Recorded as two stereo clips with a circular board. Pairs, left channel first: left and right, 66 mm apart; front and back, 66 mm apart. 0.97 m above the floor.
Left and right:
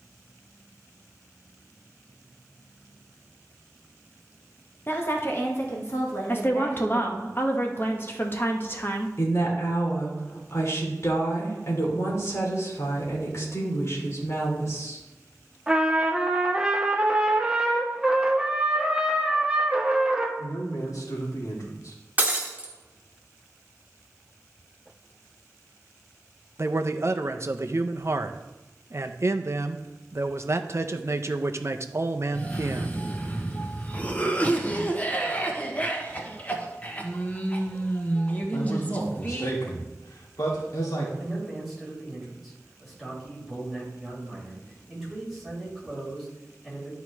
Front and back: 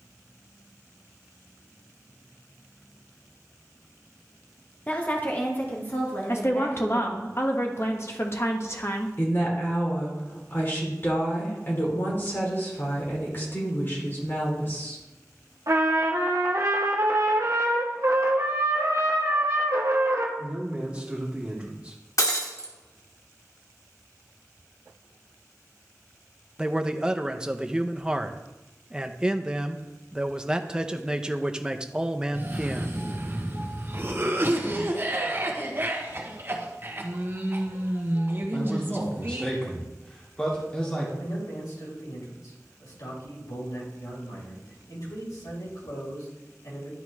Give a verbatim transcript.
That was after Ansek and Sovlin. As they walked along, Oliver glanced from time to time. In that hour, I should die and at once satisfy and extinguish his malice. The young man stood at the entrance. They were the utterance of the human heart, and in them there was that touch of nature which makes all men kin. mm, you can I just was not mistaken, but as I... A young man stood at the entrance, a stocky, bull-necked young miner, in tweed Sunday clothes and a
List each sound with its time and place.
4.9 s a woman speaking: 55° left, 0.9 m; by 7.3 s 50° left, 2 m
6.3 s a woman speaking: 40° left, 1.1 m
9.2 s a woman speaking: 55° left, 2.5 m
15.7 s a trumpet: 170° right, 1.4 m
20.4 s a man speaking: 105° left, 2.5 m
22.2 s breaking glass: 25° right, 1.3 m
26.6 s a man speaking: 105° right, 0.6 m
32.3 s a cough: 145° left, 1.2 m
38.5 s a man speaking: 75° left, 2 m
41.2 s a man speaking: straight ahead, 4 m